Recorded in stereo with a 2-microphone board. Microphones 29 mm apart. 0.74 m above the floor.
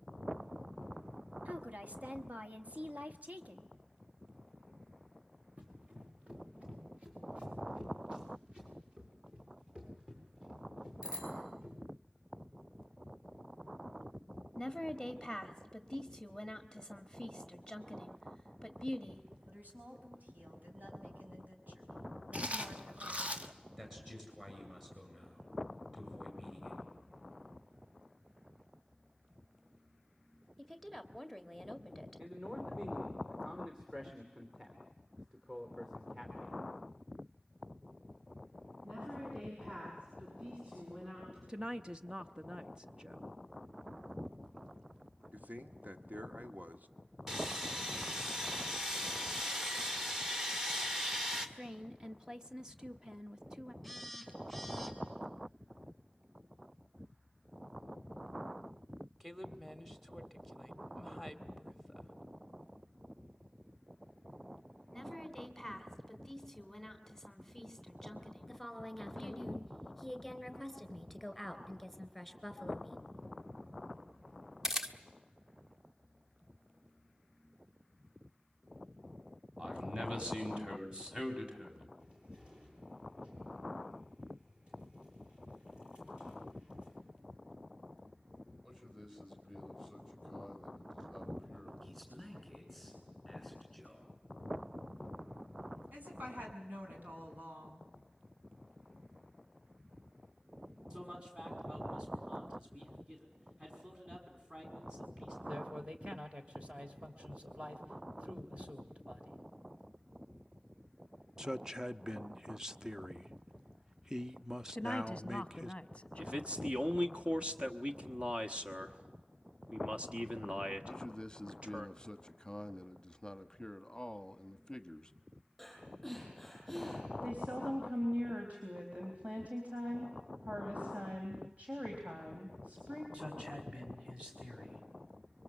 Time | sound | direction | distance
1.4 | a woman speaking | 55° right (ahead or behind) | 1.7 m
5.6 | running footsteps | 45° right (ahead or behind) | 4 m
11.0 | a bicycle bell | 25° right (ahead or behind) | 5.5 m
14.6 | a woman speaking | centre (ahead or behind) | 1.3 m
19.5 | a woman speaking | 75° right (ahead or behind) | 6 m
22.3 | chewing | 50° right (ahead or behind) | 1.4 m
23.8 | a man speaking | 10° right (ahead or behind) | 9 m
30.6 | a woman speaking | centre (ahead or behind) | 1.9 m
32.2 | a man speaking | 15° right (ahead or behind) | 3 m
38.8 | a woman speaking | 35° right (ahead or behind) | 9 m
41.5 | a woman speaking | 25° right (ahead or behind) | 0.7 m
45.3 | a man speaking | 70° right (ahead or behind) | 1.4 m
47.3 | sawing | 20° right (ahead or behind) | 1.7 m
51.6 | a woman speaking | 20° right (ahead or behind) | 1.0 m
53.8 | a phone buzzing | 10° right (ahead or behind) | 3.5 m
59.2 | a woman speaking | 10° right (ahead or behind) | 2 m
64.9 | a woman speaking | 5° left (ahead or behind) | 3 m
68.5 | a woman speaking | centre (ahead or behind) | 3 m
74.6 | a camera shutter | 10° right (ahead or behind) | 1.4 m
79.6 | a man speaking | 30° right (ahead or behind) | 5 m
82.0 | a cupboard door | 30° right (ahead or behind) | 6.5 m
88.6 | a man speaking | 10° right (ahead or behind) | 4.5 m
91.8 | a man speaking | centre (ahead or behind) | 9.5 m
95.9 | a woman speaking | 70° right (ahead or behind) | 6 m
100.9 | a man speaking | 25° right (ahead or behind) | 6 m
105.5 | a man speaking | 45° right (ahead or behind) | 3 m
111.4 | a man speaking | 20° right (ahead or behind) | 0.7 m
114.7 | a woman speaking | 40° left (ahead or behind) | 0.7 m
116.2 | a man speaking | 40° right (ahead or behind) | 1.3 m
120.9 | a man speaking | 30° left (ahead or behind) | 0.9 m
125.6 | breathing | 10° left (ahead or behind) | 9 m
127.2 | a woman speaking | 50° right (ahead or behind) | 3.5 m
133.1 | a man speaking | 30° right (ahead or behind) | 5.5 m